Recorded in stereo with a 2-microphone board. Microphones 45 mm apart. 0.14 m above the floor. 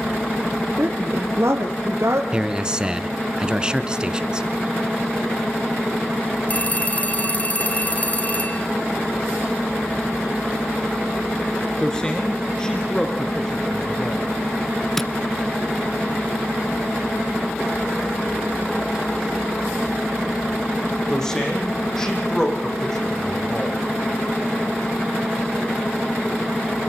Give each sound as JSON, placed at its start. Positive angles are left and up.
{"t": 0.8, "sound": "a woman speaking", "side_deg": -55, "distance_m": 2.0}
{"t": 2.3, "sound": "a man speaking", "side_deg": -15, "distance_m": 1.6}
{"t": 6.5, "sound": "a phone ringing", "side_deg": 30, "distance_m": 1.3}
{"t": 11.8, "sound": "a man speaking", "side_deg": 15, "distance_m": 2.5}
{"t": 15.0, "sound": "tapping", "side_deg": 10, "distance_m": 1.0}
{"t": 21.1, "sound": "a man speaking", "side_deg": 15, "distance_m": 8.5}